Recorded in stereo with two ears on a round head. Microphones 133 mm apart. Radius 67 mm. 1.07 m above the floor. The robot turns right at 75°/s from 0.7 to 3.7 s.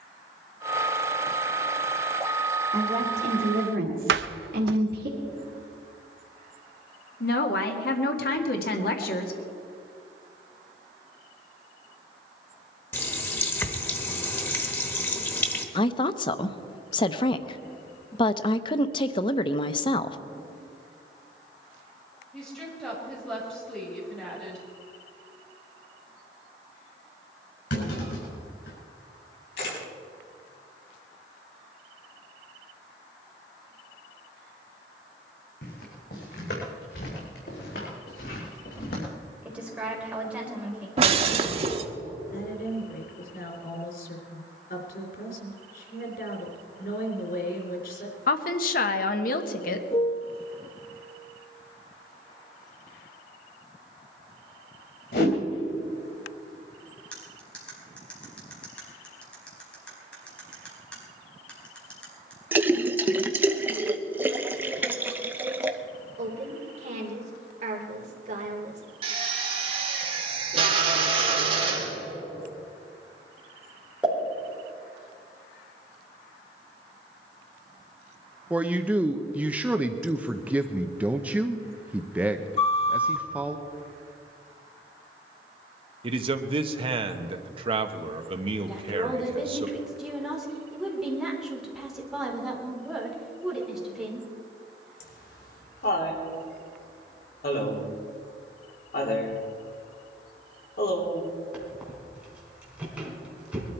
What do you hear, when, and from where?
2.7 s a woman speaking: 160° right, 1.9 m; by 5.1 s 85° right, 1.9 m
4.1 s a door slam: 75° right (ahead or behind), 0.6 m
7.2 s a woman speaking: 75° left (ahead or behind), 1.6 m
12.9 s a running tap: 15° left (ahead or behind), 1.0 m
15.8 s a woman speaking: 30° left (ahead or behind), 0.6 m
22.3 s a woman speaking: 5° left (ahead or behind), 6 m
27.7 s a clunk: 75° left (ahead or behind), 6 m
29.6 s a camera shutter: 80° left, 6 m
35.6 s footsteps: 65° left (ahead or behind), 5 m; by 39.0 s 70° left (ahead or behind), 5 m
39.4 s a woman speaking: 10° right (ahead or behind), 4 m
41.0 s breaking glass: 40° right (ahead or behind), 0.9 m
42.3 s a woman speaking: 60° left (ahead or behind), 3.5 m
48.3 s a woman speaking: 65° left (ahead or behind), 1.1 m
49.9 s a piano: 35° left (ahead or behind), 0.6 m
55.1 s a whoosh: 65° left (ahead or behind), 3 m
57.1 s cutlery clinking: 10° left (ahead or behind), 4.5 m
62.5 s a splash: 15° right (ahead or behind), 0.8 m
66.2 s a woman speaking: 50° right (ahead or behind), 3.5 m
69.0 s a drill: 40° right (ahead or behind), 3 m
74.0 s a pop: 5° right (ahead or behind), 4 m
78.5 s a man speaking: 10° right (ahead or behind), 0.6 m
82.6 s a flute: 40° left (ahead or behind), 1.5 m
86.0 s a man speaking: 40° right (ahead or behind), 1.1 m
88.7 s a woman speaking: 5° right (ahead or behind), 3.5 m
95.0 s laughter: 75° left (ahead or behind), 3.5 m
101.5 s a squeak: 10° right (ahead or behind), 3.5 m